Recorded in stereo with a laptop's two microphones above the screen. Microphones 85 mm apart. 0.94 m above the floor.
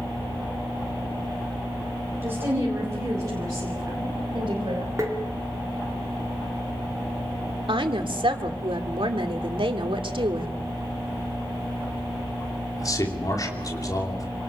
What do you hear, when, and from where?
2.2 s a woman speaking: 25° right (ahead or behind), 4 m; by 4.9 s 60° right (ahead or behind), 4 m
5.0 s tapping: 35° right (ahead or behind), 2 m
7.7 s a woman speaking: 70° right (ahead or behind), 2.5 m
12.8 s a man speaking: 40° left (ahead or behind), 3 m